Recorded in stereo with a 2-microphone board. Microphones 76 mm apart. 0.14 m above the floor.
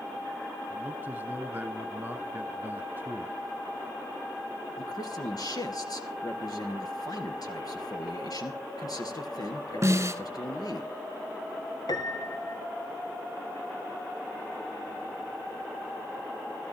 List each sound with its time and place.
0.7 s a man speaking: 25° right (ahead or behind), 1.4 m
4.8 s a man speaking: 60° left (ahead or behind), 3 m
9.8 s a snare drum: 40° right (ahead or behind), 1.2 m
11.9 s a piano: 70° left (ahead or behind), 1.0 m